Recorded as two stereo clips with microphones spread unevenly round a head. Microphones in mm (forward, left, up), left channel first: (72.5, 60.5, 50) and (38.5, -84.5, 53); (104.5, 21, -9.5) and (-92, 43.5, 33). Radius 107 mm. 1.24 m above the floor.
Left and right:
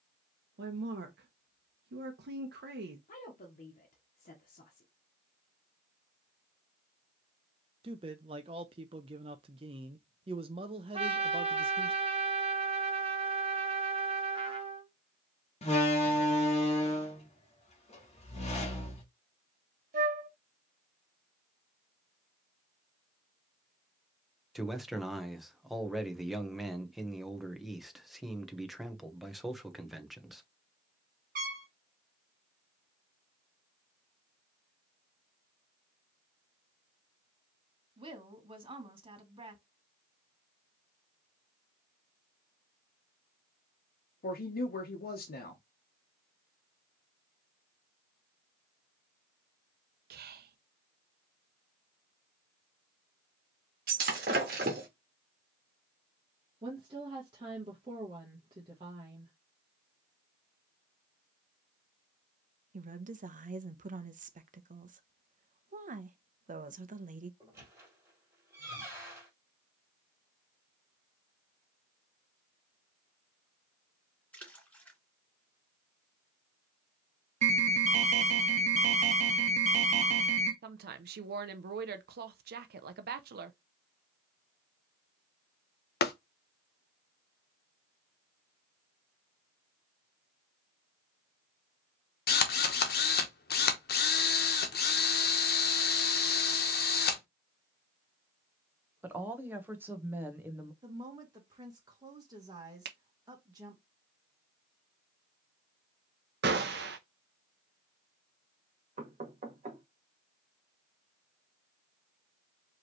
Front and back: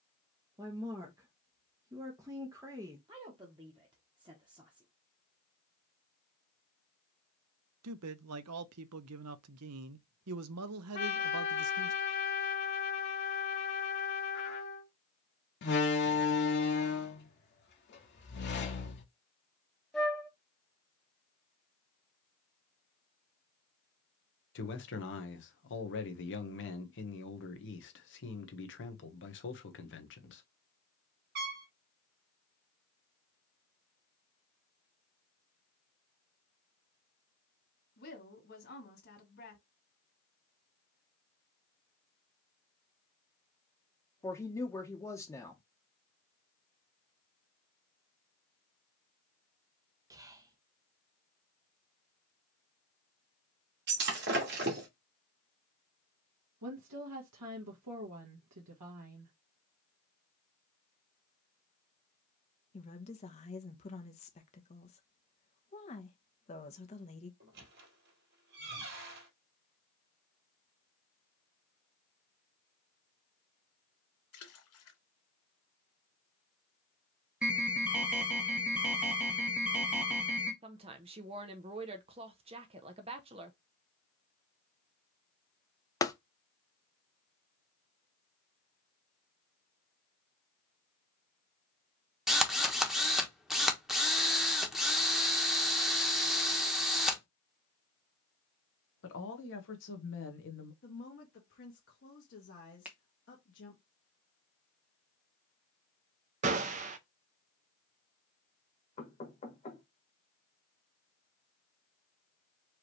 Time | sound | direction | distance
0.6 | a woman speaking | 110° right | 0.8 m
3.1 | a woman speaking | 100° left | 1.2 m
7.8 | a man speaking | 165° right | 0.5 m
10.9 | a trumpet | 50° right | 1.9 m
15.6 | a door slam | 30° left | 1.3 m
19.9 | a flute | 105° right | 0.5 m
24.6 | a man speaking | 15° right | 1.2 m
31.4 | a trumpet | 140° right | 1.1 m
38.0 | a woman speaking | 50° right | 2.5 m
44.2 | a woman speaking | 65° left | 1.0 m
50.1 | whispering | 110° right | 0.8 m
53.9 | breaking glass | 145° right | 1.4 m
56.6 | a woman speaking | 170° right | 1.1 m
62.7 | a woman speaking | 70° right | 0.9 m
67.4 | a squeak | straight behind | 2.5 m
74.3 | a splash | 5° right | 2.5 m
77.4 | an alarm | 95° right | 1.1 m
80.6 | a woman speaking | 120° right | 0.5 m
86.0 | tapping | 70° left | 0.7 m
92.3 | a drill | 85° left | 1.1 m
99.0 | a woman speaking | 25° right | 1.3 m
100.8 | a woman speaking | 40° right | 1.7 m
102.8 | a finger snap | 105° right | 0.7 m
106.4 | a gunshot | 140° right | 0.5 m
109.0 | knocking | 65° right | 1.6 m